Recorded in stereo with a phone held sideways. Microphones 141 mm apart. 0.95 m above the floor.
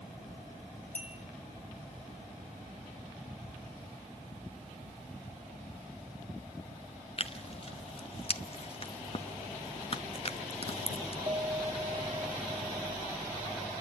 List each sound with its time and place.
0.9 s a bell: 70° left (ahead or behind), 8 m
7.2 s tearing paper: 40° left (ahead or behind), 1.0 m
11.2 s a piano: 30° right (ahead or behind), 0.9 m